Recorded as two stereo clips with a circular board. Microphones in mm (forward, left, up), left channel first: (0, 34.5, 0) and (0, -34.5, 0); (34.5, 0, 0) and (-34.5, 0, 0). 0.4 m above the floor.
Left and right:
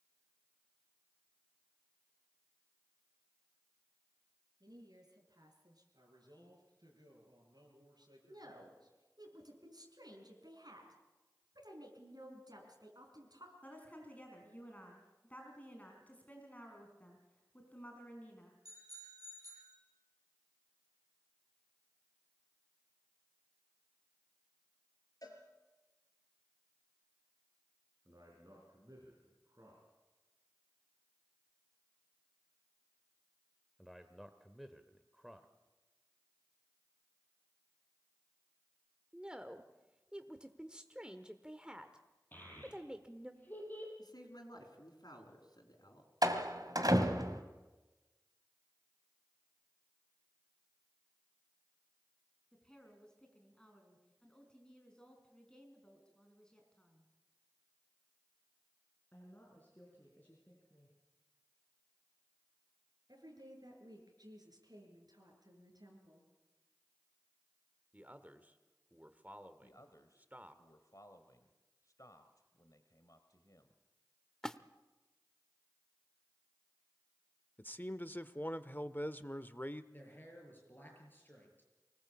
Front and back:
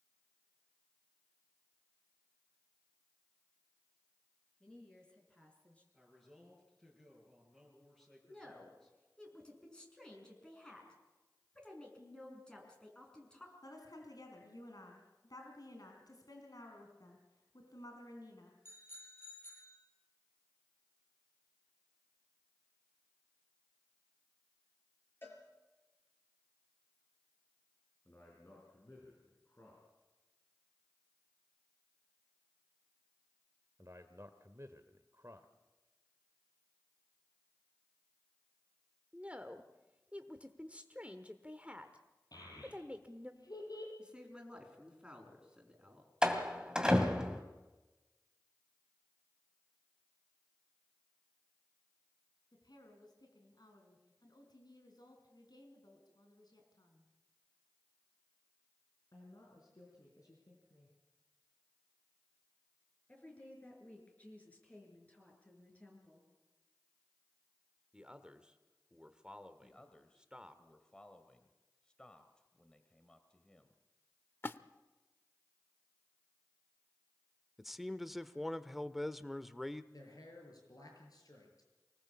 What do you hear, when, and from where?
4.6 s a woman speaking: 80° right, 4 m; by 5.8 s 70° right, 4.5 m
5.9 s a man speaking: 85° right, 7 m
8.2 s a woman speaking: 80° right, 5.5 m
13.6 s a woman speaking: 20° left, 4 m
18.6 s a bicycle bell: 55° right, 7.5 m
25.2 s a cowbell: 60° left, 4.5 m
28.1 s a man speaking: 55° right, 5.5 m
33.8 s a man speaking: 175° right, 1.1 m
39.1 s a woman speaking: 145° right, 1.1 m
42.3 s a child speaking: 25° left, 7 m
44.0 s a man speaking: 105° left, 4 m
46.2 s a door slam: 100° right, 2 m
52.5 s a woman speaking: 10° left, 4.5 m
59.1 s a woman speaking: 30° left, 5 m
63.1 s a woman speaking: 70° right, 7 m
67.9 s a man speaking: 120° right, 1.4 m
69.6 s a man speaking: 75° left, 1.6 m
74.4 s a splash: 15° left, 0.7 m
77.6 s a man speaking: 100° left, 0.8 m
79.9 s a man speaking: 30° left, 6.5 m